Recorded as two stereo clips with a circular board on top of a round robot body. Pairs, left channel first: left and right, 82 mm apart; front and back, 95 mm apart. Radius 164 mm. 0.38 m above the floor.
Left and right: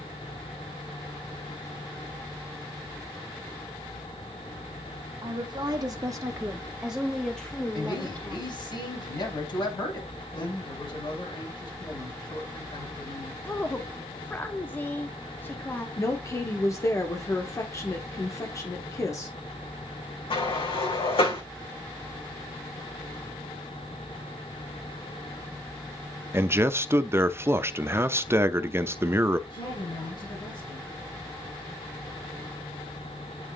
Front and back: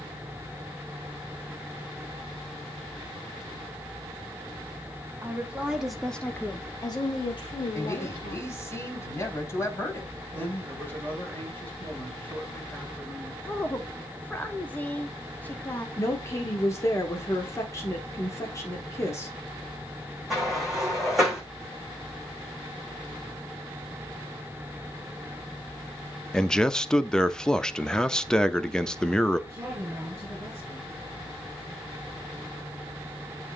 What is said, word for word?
I replied as best I could, as only a true lover Indeed, can. he seemed never to have heard it. Then there was another anxious moment shortly after the meal. Oh, Phronsie, she cried. No, Katy was there with her affectionate, confectionate kiss. And Jeff stood there flushed and half staggered against the mirror. She had been down to the rescue.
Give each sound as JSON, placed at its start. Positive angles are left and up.
{"t": 5.2, "sound": "a woman speaking", "azimuth_deg": -110, "distance_m": 1.8}
{"t": 7.7, "sound": "a man speaking", "azimuth_deg": 65, "distance_m": 4.5}
{"t": 10.3, "sound": "a man speaking", "azimuth_deg": 75, "distance_m": 5.0}
{"t": 13.4, "sound": "a woman speaking", "azimuth_deg": 55, "distance_m": 1.4}
{"t": 16.0, "sound": "a woman speaking", "azimuth_deg": 50, "distance_m": 1.6}
{"t": 20.3, "sound": "a sliding door", "azimuth_deg": 95, "distance_m": 6.0}
{"t": 26.3, "sound": "a man speaking", "azimuth_deg": -75, "distance_m": 0.8}
{"t": 29.5, "sound": "a woman speaking", "azimuth_deg": 115, "distance_m": 3.0}